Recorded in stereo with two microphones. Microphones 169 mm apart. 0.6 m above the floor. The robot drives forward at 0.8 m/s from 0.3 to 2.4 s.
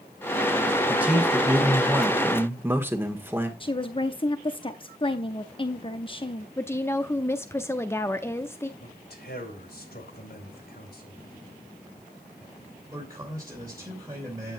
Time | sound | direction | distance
0.9 | a man speaking | 5° right (ahead or behind) | 2.5 m
3.6 | a woman speaking | 30° left (ahead or behind) | 0.7 m
6.6 | a woman speaking | 15° left (ahead or behind) | 0.6 m
8.8 | a man speaking | 70° left (ahead or behind) | 3.5 m
12.9 | a man speaking | 20° right (ahead or behind) | 3.5 m